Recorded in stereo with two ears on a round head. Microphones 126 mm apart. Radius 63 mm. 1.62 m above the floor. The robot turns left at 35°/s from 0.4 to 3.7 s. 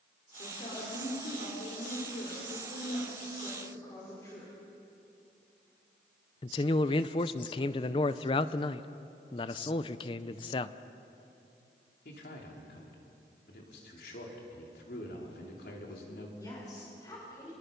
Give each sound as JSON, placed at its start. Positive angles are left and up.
{"t": 0.4, "sound": "a woman speaking", "azimuth_deg": 140, "distance_m": 5.0}
{"t": 6.4, "sound": "a man speaking", "side_deg": 35, "distance_m": 0.6}
{"t": 12.1, "sound": "a man speaking", "side_deg": 80, "distance_m": 3.5}
{"t": 16.4, "sound": "a woman speaking", "side_deg": 25, "distance_m": 6.5}